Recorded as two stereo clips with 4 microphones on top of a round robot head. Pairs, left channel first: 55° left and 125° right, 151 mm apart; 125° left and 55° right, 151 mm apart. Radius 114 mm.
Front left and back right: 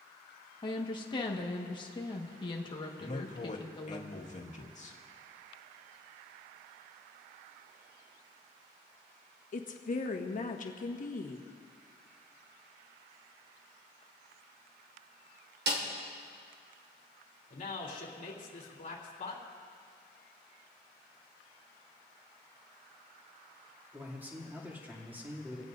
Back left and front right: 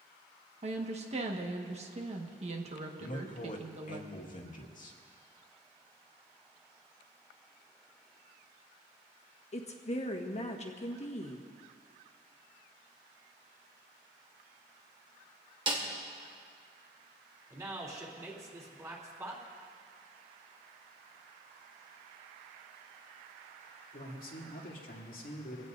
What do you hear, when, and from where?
0.6 s a woman speaking: 5° right, 1.6 m
3.0 s a man speaking: 90° left, 1.9 m
9.5 s a woman speaking: 85° left, 1.5 m
15.7 s a snare drum: 115° right, 1.9 m
17.5 s a man speaking: 15° left, 3.5 m
23.9 s a man speaking: 155° left, 3 m